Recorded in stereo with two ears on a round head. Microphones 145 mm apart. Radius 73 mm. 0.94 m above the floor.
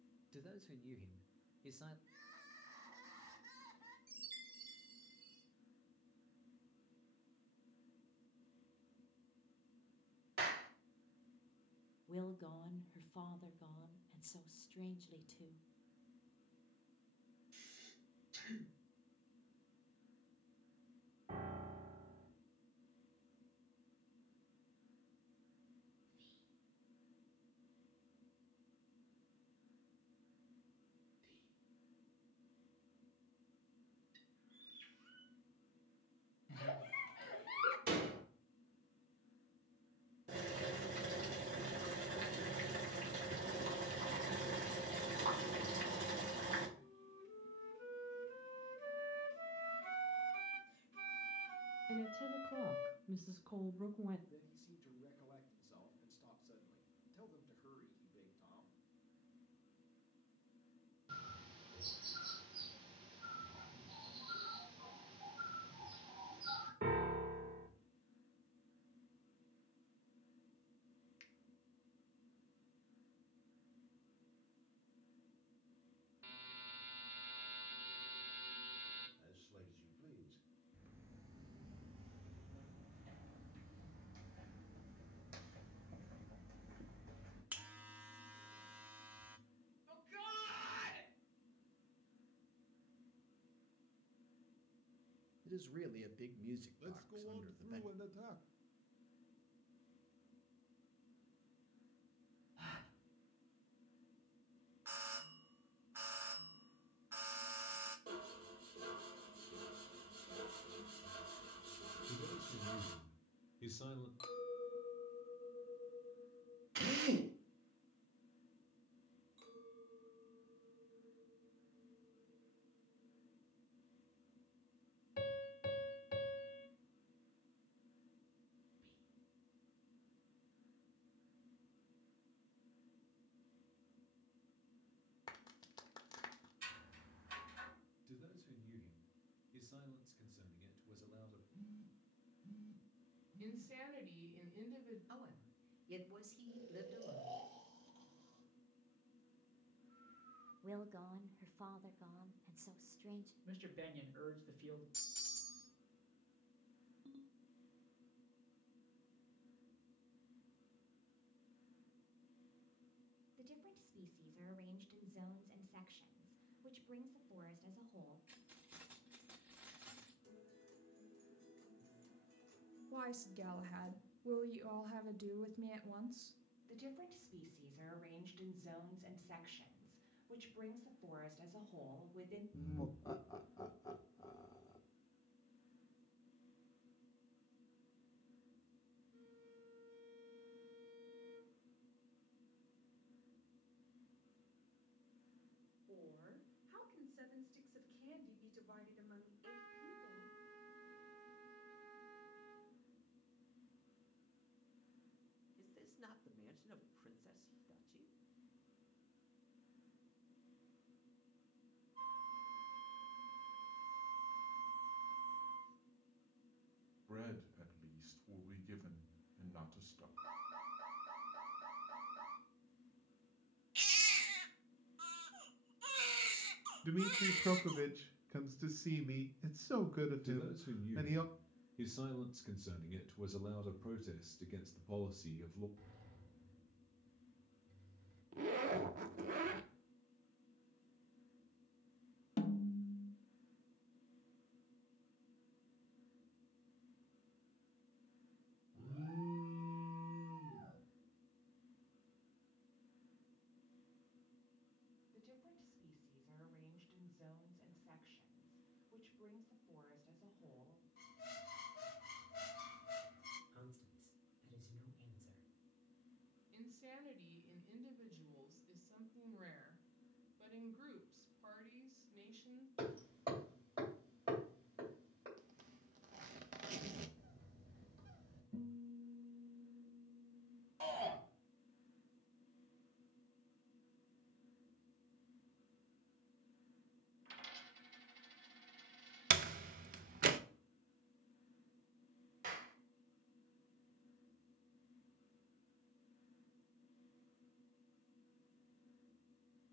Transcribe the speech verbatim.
To those who knew him, his silent Will gone, her father gone, and so strangely too. And at ten o'clock, Missus Colebrook went. Then he seemed to recollect himself and stopped suddenly. Tell them to hurry, he begged Tom. As late as you please. Oh, God! It is really a big music box. Let's go under on the through and attack. To those who knew him, his silent To those who knew him, his silence concerning it was a louder insanity in individual. However, yet was he lived alone. Will gone, her father gone, and so strange. Mister Benyon urged the field. The different species are arranged in zones and sections, which brings the forest as a whole. Why, said Galahad, will ye all have ado with me at once? The different species are arranged in zones and sections, which brings the forest as a whole within. Or, how can seven sticks of candy be divided among eight people? Is this not the mansion of Princess Hitachi? Bread, at least, will be given, and not a stone. Dmitri Prokofiev comes to see me. It's so good of him. To those who knew and him, he... his silence concerning it was a louder protest against the policy of law. In zones and sections, which brings the forest as a whole. Constance, that is no answer. Insanity in individuals is something rare, but in groups, parties, nations.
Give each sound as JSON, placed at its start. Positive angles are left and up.
{"t": 0.3, "sound": "a man speaking", "side_deg": -5, "distance_m": 0.7}
{"t": 2.1, "sound": "crying", "side_deg": -15, "distance_m": 1.4}
{"t": 4.1, "sound": "a chime", "side_deg": -60, "distance_m": 3.5}
{"t": 10.4, "sound": "a clap", "side_deg": -65, "distance_m": 1.7}
{"t": 12.1, "sound": "a woman speaking", "side_deg": 35, "distance_m": 0.6}
{"t": 17.5, "sound": "breathing", "side_deg": -65, "distance_m": 3.5}
{"t": 21.3, "sound": "a piano", "side_deg": -40, "distance_m": 0.9}
{"t": 26.0, "sound": "whispering", "side_deg": -75, "distance_m": 2.0}
{"t": 31.2, "sound": "whispering", "side_deg": -60, "distance_m": 2.0}
{"t": 34.1, "sound": "a bird", "side_deg": -55, "distance_m": 4.0}
{"t": 36.5, "sound": "a giggle", "side_deg": 65, "distance_m": 1.1}
{"t": 37.9, "sound": "a door slam", "side_deg": -60, "distance_m": 1.6}
{"t": 40.3, "sound": "boiling", "side_deg": -50, "distance_m": 2.5}
{"t": 46.8, "sound": "a flute", "side_deg": -80, "distance_m": 4.0}
{"t": 51.9, "sound": "a woman speaking", "side_deg": -10, "distance_m": 0.8}
{"t": 54.3, "sound": "a man speaking", "side_deg": 20, "distance_m": 1.3}
{"t": 61.1, "sound": "a bird", "side_deg": -35, "distance_m": 1.0}
{"t": 66.8, "sound": "a piano", "side_deg": -55, "distance_m": 0.9}
{"t": 71.2, "sound": "a finger snap", "side_deg": 45, "distance_m": 0.8}
{"t": 76.2, "sound": "a buzzer", "side_deg": -15, "distance_m": 0.9}
{"t": 79.2, "sound": "a man speaking", "side_deg": -40, "distance_m": 1.9}
{"t": 80.7, "sound": "footsteps", "side_deg": -10, "distance_m": 1.0}
{"t": 87.5, "sound": "a buzzer", "side_deg": -10, "distance_m": 0.5}
{"t": 89.9, "sound": "a shout", "side_deg": -55, "distance_m": 3.5}
{"t": 95.5, "sound": "a man speaking", "side_deg": -60, "distance_m": 0.7}
{"t": 96.8, "sound": "a man speaking", "side_deg": -45, "distance_m": 0.6}
{"t": 102.6, "sound": "a gasp", "side_deg": -45, "distance_m": 4.0}
{"t": 104.8, "sound": "a doorbell", "side_deg": -15, "distance_m": 0.6}
{"t": 108.1, "sound": "dishes clattering", "side_deg": -55, "distance_m": 1.5}
{"t": 112.1, "sound": "a man speaking", "side_deg": 40, "distance_m": 0.9}
{"t": 114.2, "sound": "a clink", "side_deg": 30, "distance_m": 0.7}
{"t": 116.8, "sound": "a drill", "side_deg": -70, "distance_m": 1.0}
{"t": 119.4, "sound": "a clink", "side_deg": -80, "distance_m": 2.0}
{"t": 125.2, "sound": "a piano", "side_deg": 55, "distance_m": 0.7}
{"t": 128.8, "sound": "whispering", "side_deg": -70, "distance_m": 2.0}
{"t": 135.3, "sound": "a clap", "side_deg": 25, "distance_m": 0.7}
{"t": 136.6, "sound": "scissors", "side_deg": -65, "distance_m": 3.5}
{"t": 138.1, "sound": "a man speaking", "side_deg": -50, "distance_m": 1.7}
{"t": 141.5, "sound": "a phone buzzing", "side_deg": -10, "distance_m": 1.4}
{"t": 143.4, "sound": "a woman speaking", "side_deg": -50, "distance_m": 3.5}
{"t": 145.1, "sound": "a woman speaking", "side_deg": -65, "distance_m": 2.0}
{"t": 146.5, "sound": "snoring", "side_deg": -75, "distance_m": 2.0}
{"t": 150.6, "sound": "a woman speaking", "side_deg": -15, "distance_m": 0.6}
{"t": 153.4, "sound": "a man speaking", "side_deg": -75, "distance_m": 1.9}
{"t": 154.9, "sound": "a bell", "side_deg": 0, "distance_m": 1.7}
{"t": 157.1, "sound": "a ringtone", "side_deg": -35, "distance_m": 0.7}
{"t": 163.4, "sound": "a woman speaking", "side_deg": -55, "distance_m": 1.2}
{"t": 168.3, "sound": "keys jangling", "side_deg": -10, "distance_m": 0.8}
{"t": 170.2, "sound": "a guitar", "side_deg": -80, "distance_m": 2.5}
{"t": 172.9, "sound": "a woman speaking", "side_deg": -65, "distance_m": 0.7}
{"t": 176.7, "sound": "a woman speaking", "side_deg": -65, "distance_m": 2.5}
{"t": 182.5, "sound": "laughter", "side_deg": 20, "distance_m": 0.8}
{"t": 189.1, "sound": "a violin", "side_deg": -60, "distance_m": 4.0}
{"t": 195.9, "sound": "a woman speaking", "side_deg": -80, "distance_m": 3.0}
{"t": 199.4, "sound": "a trumpet", "side_deg": -40, "distance_m": 4.0}
{"t": 205.6, "sound": "a man speaking", "side_deg": -5, "distance_m": 1.1}
{"t": 211.9, "sound": "a flute", "side_deg": -40, "distance_m": 3.0}
{"t": 217.1, "sound": "a man speaking", "side_deg": -20, "distance_m": 1.4}
{"t": 220.2, "sound": "an alarm", "side_deg": -15, "distance_m": 1.0}
{"t": 223.8, "sound": "a baby crying", "side_deg": -35, "distance_m": 0.7}
{"t": 226.8, "sound": "a man speaking", "side_deg": -15, "distance_m": 0.5}
{"t": 230.2, "sound": "a man speaking", "side_deg": -5, "distance_m": 0.8}
{"t": 235.8, "sound": "a sliding door", "side_deg": -55, "distance_m": 1.6}
{"t": 238.3, "sound": "a zipper", "side_deg": -50, "distance_m": 0.6}
{"t": 242.4, "sound": "a snare drum", "side_deg": 45, "distance_m": 0.7}
{"t": 248.7, "sound": "an alarm", "side_deg": -45, "distance_m": 3.5}
{"t": 255.1, "sound": "a woman speaking", "side_deg": -10, "distance_m": 2.0}
{"t": 261.0, "sound": "a squeak", "side_deg": 60, "distance_m": 0.8}
{"t": 263.5, "sound": "a woman speaking", "side_deg": -55, "distance_m": 4.0}
{"t": 266.5, "sound": "a woman speaking", "side_deg": -40, "distance_m": 1.5}
{"t": 272.8, "sound": "hammering", "side_deg": -35, "distance_m": 3.0}
{"t": 275.4, "sound": "a zipper", "side_deg": -50, "distance_m": 0.6}
{"t": 277.2, "sound": "a bird", "side_deg": -70, "distance_m": 2.0}
{"t": 278.5, "sound": "a guitar", "side_deg": -75, "distance_m": 3.0}
{"t": 280.8, "sound": "a shout", "side_deg": -40, "distance_m": 3.5}
{"t": 287.2, "sound": "a dropped coin", "side_deg": -75, "distance_m": 4.0}
{"t": 289.3, "sound": "a door slam", "side_deg": -55, "distance_m": 0.6}
{"t": 292.4, "sound": "a clap", "side_deg": -50, "distance_m": 1.2}